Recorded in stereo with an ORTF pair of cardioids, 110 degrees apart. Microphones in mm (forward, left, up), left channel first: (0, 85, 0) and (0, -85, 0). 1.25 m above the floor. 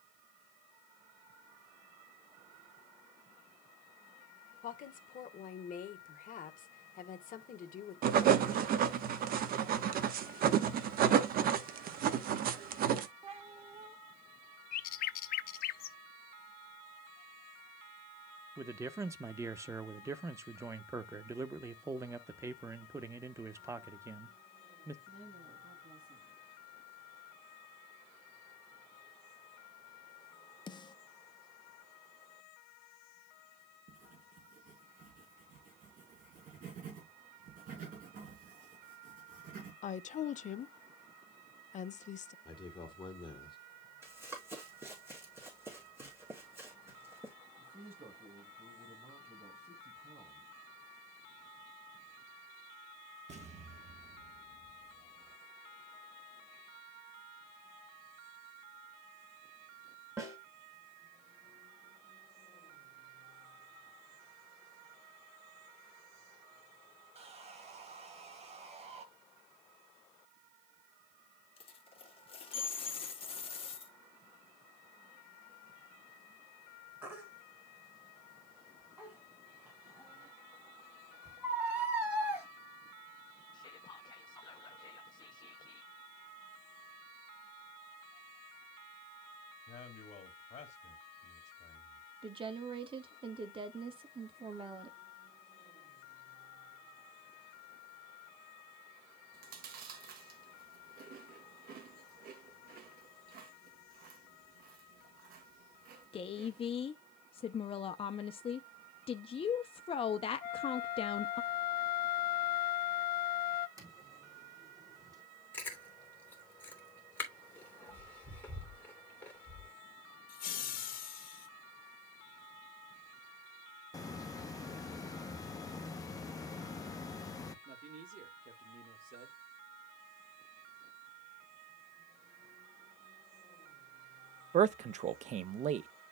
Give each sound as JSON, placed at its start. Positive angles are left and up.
{"t": 4.6, "sound": "a woman speaking", "azimuth_deg": 55, "distance_m": 1.5}
{"t": 8.0, "sound": "writing", "azimuth_deg": -60, "distance_m": 1.1}
{"t": 13.2, "sound": "a cat meowing", "azimuth_deg": -35, "distance_m": 1.4}
{"t": 14.7, "sound": "a bird", "azimuth_deg": 60, "distance_m": 0.5}
{"t": 18.6, "sound": "a man speaking", "azimuth_deg": -15, "distance_m": 0.9}
{"t": 25.1, "sound": "a woman speaking", "azimuth_deg": -25, "distance_m": 6.0}
{"t": 30.7, "sound": "a snare drum", "azimuth_deg": 25, "distance_m": 1.0}
{"t": 33.9, "sound": "writing", "azimuth_deg": -50, "distance_m": 4.5}
{"t": 39.8, "sound": "a woman speaking", "azimuth_deg": 45, "distance_m": 0.7}
{"t": 42.5, "sound": "a man speaking", "azimuth_deg": 30, "distance_m": 2.5}
{"t": 44.0, "sound": "running footsteps", "azimuth_deg": -15, "distance_m": 4.0}
{"t": 47.6, "sound": "a man speaking", "azimuth_deg": -15, "distance_m": 8.0}
{"t": 53.3, "sound": "an explosion", "azimuth_deg": -40, "distance_m": 1.2}
{"t": 60.2, "sound": "a snare drum", "azimuth_deg": -15, "distance_m": 7.0}
{"t": 67.2, "sound": "sawing", "azimuth_deg": -40, "distance_m": 2.5}
{"t": 71.6, "sound": "a dropped coin", "azimuth_deg": 35, "distance_m": 1.6}
{"t": 77.0, "sound": "a baby crying", "azimuth_deg": -10, "distance_m": 7.0}
{"t": 83.5, "sound": "whispering", "azimuth_deg": 25, "distance_m": 0.5}
{"t": 89.7, "sound": "a man speaking", "azimuth_deg": 40, "distance_m": 2.5}
{"t": 92.2, "sound": "a woman speaking", "azimuth_deg": -30, "distance_m": 1.5}
{"t": 99.3, "sound": "chewing", "azimuth_deg": -65, "distance_m": 1.8}
{"t": 106.1, "sound": "a woman speaking", "azimuth_deg": 35, "distance_m": 0.5}
{"t": 110.4, "sound": "a flute", "azimuth_deg": 60, "distance_m": 0.6}
{"t": 113.8, "sound": "footsteps", "azimuth_deg": -20, "distance_m": 4.0}
{"t": 115.5, "sound": "chewing", "azimuth_deg": 10, "distance_m": 3.0}
{"t": 120.3, "sound": "laughter", "azimuth_deg": 60, "distance_m": 1.8}
{"t": 123.9, "sound": "a hiss", "azimuth_deg": 20, "distance_m": 0.8}
{"t": 127.7, "sound": "a man speaking", "azimuth_deg": -50, "distance_m": 2.5}
{"t": 134.5, "sound": "a man speaking", "azimuth_deg": -45, "distance_m": 0.5}